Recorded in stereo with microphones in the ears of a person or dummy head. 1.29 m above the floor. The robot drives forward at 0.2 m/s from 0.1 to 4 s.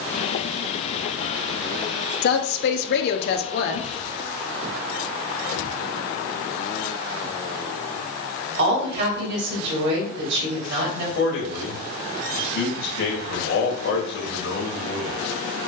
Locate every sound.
2.2 s a woman speaking: 50° left (ahead or behind), 0.6 m; by 3.9 s 45° left (ahead or behind), 0.7 m
8.6 s a woman speaking: 65° right (ahead or behind), 2.5 m
11.2 s a man speaking: 60° left (ahead or behind), 1.8 m